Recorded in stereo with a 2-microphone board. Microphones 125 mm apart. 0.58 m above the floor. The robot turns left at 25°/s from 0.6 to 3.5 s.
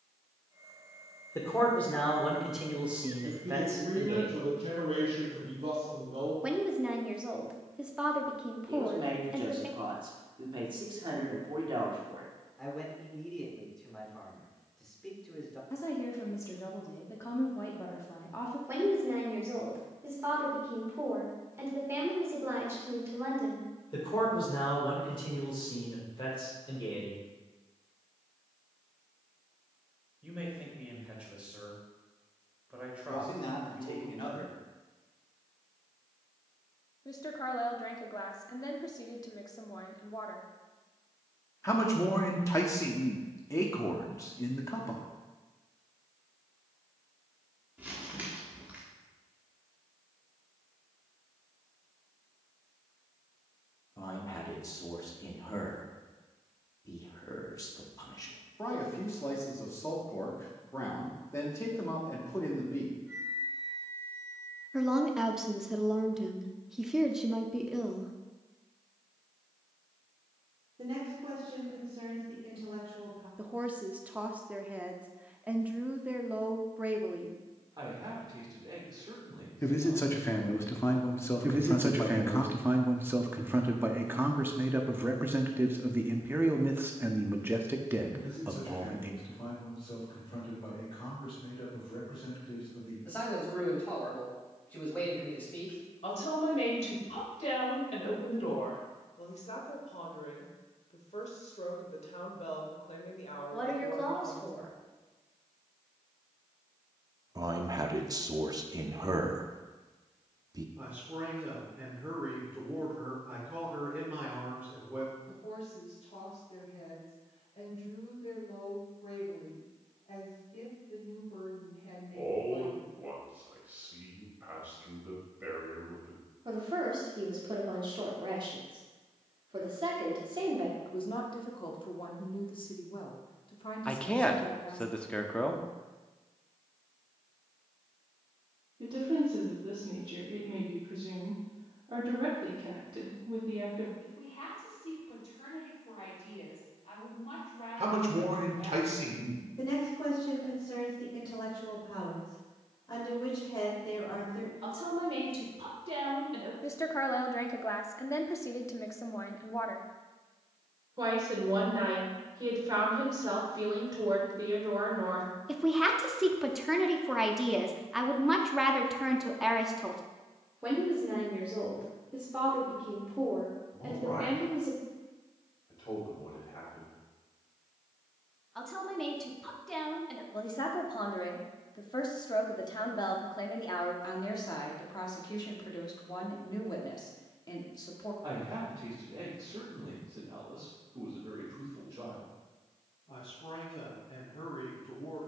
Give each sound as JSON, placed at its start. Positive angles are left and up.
{"t": 1.4, "sound": "a man speaking", "azimuth_deg": 25, "distance_m": 1.3}
{"t": 3.2, "sound": "a man speaking", "side_deg": -55, "distance_m": 3.5}
{"t": 6.4, "sound": "a woman speaking", "side_deg": -10, "distance_m": 0.9}
{"t": 8.7, "sound": "a man speaking", "side_deg": -40, "distance_m": 1.5}
{"t": 12.6, "sound": "a man speaking", "side_deg": 5, "distance_m": 1.6}
{"t": 15.7, "sound": "a woman speaking", "side_deg": 25, "distance_m": 0.9}
{"t": 18.7, "sound": "a woman speaking", "side_deg": -25, "distance_m": 2.0}
{"t": 23.9, "sound": "a man speaking", "side_deg": 45, "distance_m": 2.5}
{"t": 30.2, "sound": "a man speaking", "side_deg": -10, "distance_m": 2.0}
{"t": 33.1, "sound": "a man speaking", "side_deg": 40, "distance_m": 1.6}
{"t": 37.0, "sound": "a woman speaking", "side_deg": 30, "distance_m": 0.8}
{"t": 41.6, "sound": "a man speaking", "side_deg": 25, "distance_m": 0.8}
{"t": 47.8, "sound": "crumpling", "side_deg": -15, "distance_m": 1.6}
{"t": 54.0, "sound": "a man speaking", "side_deg": 30, "distance_m": 1.1}
{"t": 58.6, "sound": "a man speaking", "side_deg": 20, "distance_m": 1.3}
{"t": 63.1, "sound": "a flute", "side_deg": -25, "distance_m": 3.0}
{"t": 64.7, "sound": "a woman speaking", "side_deg": -5, "distance_m": 0.7}
{"t": 70.8, "sound": "a woman speaking", "side_deg": -50, "distance_m": 1.7}
{"t": 73.4, "sound": "a woman speaking", "side_deg": -15, "distance_m": 0.7}
{"t": 77.8, "sound": "a man speaking", "side_deg": -35, "distance_m": 2.0}
{"t": 79.6, "sound": "a man speaking", "side_deg": 20, "distance_m": 0.8}
{"t": 81.4, "sound": "a man speaking", "side_deg": -20, "distance_m": 0.7}
{"t": 88.1, "sound": "a man speaking", "side_deg": 40, "distance_m": 3.0}
{"t": 93.0, "sound": "a man speaking", "side_deg": 15, "distance_m": 3.0}
{"t": 96.0, "sound": "a woman speaking", "side_deg": 65, "distance_m": 2.5}
{"t": 99.2, "sound": "a woman speaking", "side_deg": 65, "distance_m": 1.5}
{"t": 103.5, "sound": "a woman speaking", "side_deg": 0, "distance_m": 2.0}
{"t": 107.3, "sound": "a man speaking", "side_deg": -30, "distance_m": 0.7}
{"t": 110.8, "sound": "a man speaking", "side_deg": -15, "distance_m": 1.5}
{"t": 115.3, "sound": "a woman speaking", "side_deg": 65, "distance_m": 2.5}
{"t": 122.1, "sound": "a man speaking", "side_deg": -15, "distance_m": 2.0}
{"t": 126.5, "sound": "a woman speaking", "side_deg": -40, "distance_m": 1.4}
{"t": 130.8, "sound": "a woman speaking", "side_deg": 45, "distance_m": 1.0}
{"t": 133.8, "sound": "a man speaking", "side_deg": 10, "distance_m": 0.6}
{"t": 138.8, "sound": "a woman speaking", "side_deg": -45, "distance_m": 1.4}
{"t": 144.0, "sound": "a woman speaking", "side_deg": 65, "distance_m": 3.0}
{"t": 147.8, "sound": "a man speaking", "side_deg": -65, "distance_m": 1.2}
{"t": 149.6, "sound": "a woman speaking", "side_deg": 40, "distance_m": 2.5}
{"t": 154.6, "sound": "a woman speaking", "side_deg": -55, "distance_m": 2.0}
{"t": 156.6, "sound": "a woman speaking", "side_deg": 25, "distance_m": 0.6}
{"t": 161.0, "sound": "a woman speaking", "side_deg": -35, "distance_m": 2.0}
{"t": 165.5, "sound": "a woman speaking", "side_deg": -5, "distance_m": 0.6}
{"t": 170.6, "sound": "a woman speaking", "side_deg": -15, "distance_m": 1.3}
{"t": 173.7, "sound": "a man speaking", "side_deg": 35, "distance_m": 2.5}
{"t": 178.6, "sound": "a woman speaking", "side_deg": 0, "distance_m": 1.1}
{"t": 180.3, "sound": "a woman speaking", "side_deg": 35, "distance_m": 0.9}
{"t": 184.0, "sound": "a woman speaking", "side_deg": 35, "distance_m": 1.2}
{"t": 188.2, "sound": "a man speaking", "side_deg": -40, "distance_m": 2.0}
{"t": 193.1, "sound": "a man speaking", "side_deg": 45, "distance_m": 3.5}